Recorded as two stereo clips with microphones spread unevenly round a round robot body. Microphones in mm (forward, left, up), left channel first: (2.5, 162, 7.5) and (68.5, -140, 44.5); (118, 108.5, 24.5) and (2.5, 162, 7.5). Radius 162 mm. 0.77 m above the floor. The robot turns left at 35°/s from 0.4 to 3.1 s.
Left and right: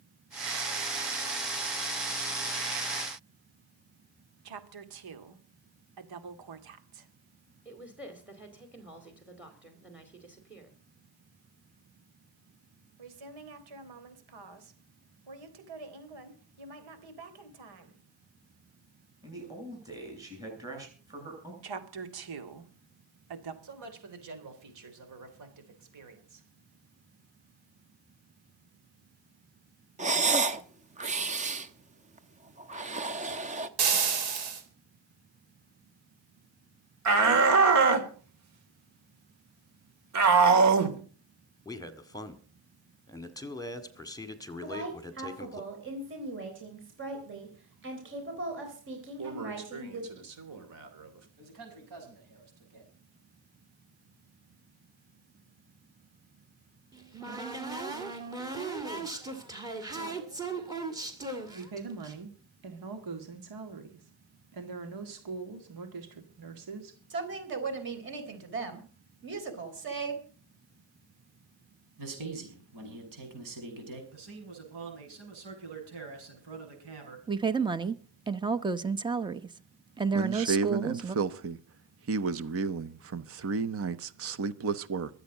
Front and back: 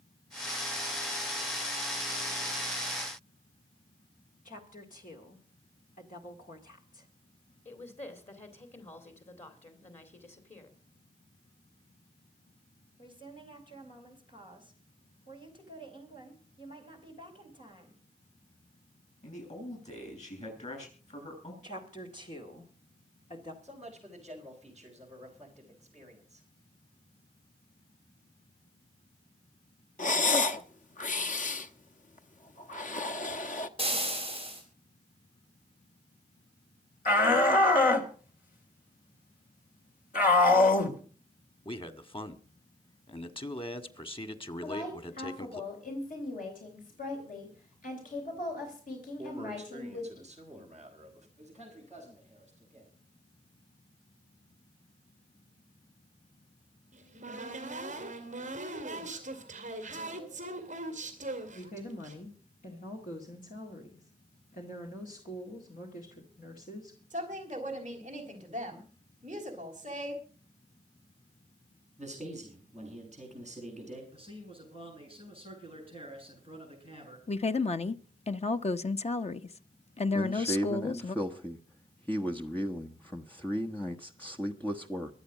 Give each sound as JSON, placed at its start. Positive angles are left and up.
{"t": 4.5, "sound": "a woman speaking", "azimuth_deg": -65, "distance_m": 2.0}
{"t": 7.7, "sound": "a woman speaking", "azimuth_deg": 10, "distance_m": 2.5}
{"t": 13.0, "sound": "a woman speaking", "azimuth_deg": -80, "distance_m": 3.5}
{"t": 19.2, "sound": "a man speaking", "azimuth_deg": 0, "distance_m": 10.0}
{"t": 21.6, "sound": "a woman speaking", "azimuth_deg": -80, "distance_m": 2.5}
{"t": 23.6, "sound": "a man speaking", "azimuth_deg": -115, "distance_m": 4.0}
{"t": 30.0, "sound": "breathing", "azimuth_deg": -10, "distance_m": 1.1}
{"t": 33.8, "sound": "frying", "azimuth_deg": -95, "distance_m": 3.5}
{"t": 37.0, "sound": "a shout", "azimuth_deg": -40, "distance_m": 3.0}
{"t": 41.6, "sound": "a man speaking", "azimuth_deg": 25, "distance_m": 2.0}
{"t": 44.6, "sound": "a woman speaking", "azimuth_deg": -25, "distance_m": 3.5}
{"t": 49.2, "sound": "a man speaking", "azimuth_deg": -120, "distance_m": 3.5}
{"t": 51.4, "sound": "a man speaking", "azimuth_deg": -110, "distance_m": 6.5}
{"t": 56.9, "sound": "a cupboard door", "azimuth_deg": -160, "distance_m": 2.0}
{"t": 61.5, "sound": "a woman speaking", "azimuth_deg": -60, "distance_m": 2.0}
{"t": 67.1, "sound": "a woman speaking", "azimuth_deg": -135, "distance_m": 3.5}
{"t": 72.0, "sound": "a man speaking", "azimuth_deg": -110, "distance_m": 6.0}
{"t": 74.1, "sound": "a man speaking", "azimuth_deg": -90, "distance_m": 6.5}
{"t": 77.3, "sound": "a woman speaking", "azimuth_deg": 0, "distance_m": 0.9}
{"t": 80.2, "sound": "a man speaking", "azimuth_deg": -110, "distance_m": 0.9}